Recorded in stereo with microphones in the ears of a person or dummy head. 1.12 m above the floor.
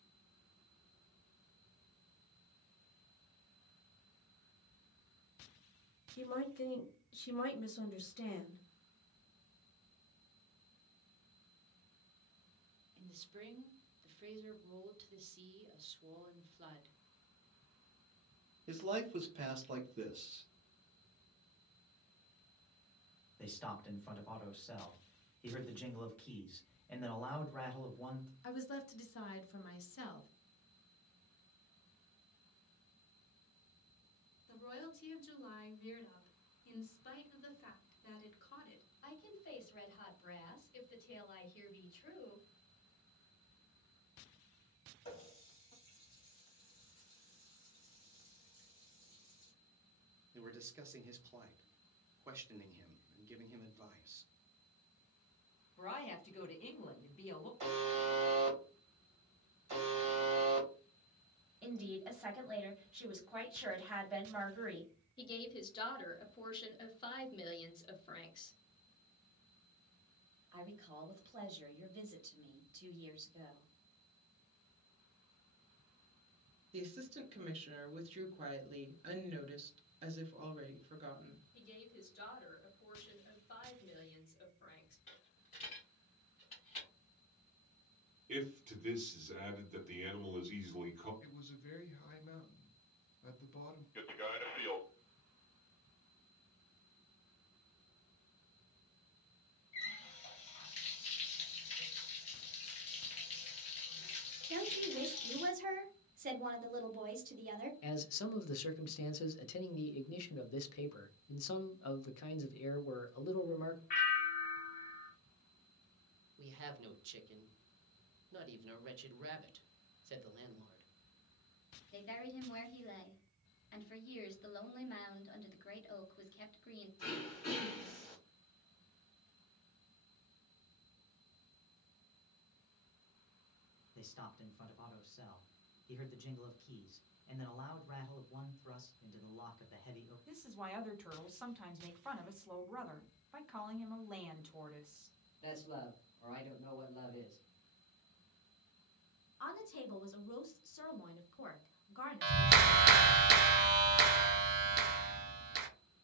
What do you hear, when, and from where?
6.2 s a woman speaking: 45° left (ahead or behind), 0.7 m
13.0 s a woman speaking: 35° right (ahead or behind), 0.7 m
18.7 s a man speaking: 40° right (ahead or behind), 0.6 m
23.4 s a man speaking: 5° left (ahead or behind), 1.1 m
28.4 s a woman speaking: 60° left (ahead or behind), 0.6 m
34.5 s a woman speaking: 50° left (ahead or behind), 1.1 m
39.0 s a woman speaking: 50° left (ahead or behind), 1.3 m
45.0 s a running tap: 35° left (ahead or behind), 1.4 m
50.3 s a man speaking: 20° right (ahead or behind), 0.7 m
55.8 s a woman speaking: 30° left (ahead or behind), 0.7 m
57.6 s a buzzer: 30° right (ahead or behind), 1.3 m
61.6 s a woman speaking: 5° right (ahead or behind), 1.2 m
65.2 s a woman speaking: 25° left (ahead or behind), 0.7 m
70.5 s a woman speaking: 25° right (ahead or behind), 1.0 m
76.7 s a woman speaking: 35° right (ahead or behind), 0.6 m
81.5 s a woman speaking: 45° left (ahead or behind), 1.2 m
85.1 s a dropped coin: 30° left (ahead or behind), 1.2 m
88.3 s a man speaking: 40° right (ahead or behind), 1.3 m
91.2 s a man speaking: 40° left (ahead or behind), 0.6 m
94.0 s a man speaking: 10° left (ahead or behind), 0.7 m
99.7 s a running tap: 35° left (ahead or behind), 0.7 m
104.5 s a woman speaking: 45° right (ahead or behind), 0.6 m
107.8 s a man speaking: 85° left, 0.5 m
113.9 s a bell: 45° left (ahead or behind), 0.7 m
116.4 s a woman speaking: 70° right (ahead or behind), 0.6 m
121.9 s a woman speaking: 55° left (ahead or behind), 0.8 m
127.0 s throat clearing: 40° left (ahead or behind), 1.4 m
133.9 s a man speaking: 75° left (ahead or behind), 0.8 m
140.3 s a woman speaking: 5° right (ahead or behind), 0.6 m
145.4 s a man speaking: 30° left (ahead or behind), 1.5 m
149.4 s a woman speaking: 70° left (ahead or behind), 0.6 m
152.2 s a clap: 55° right (ahead or behind), 0.6 m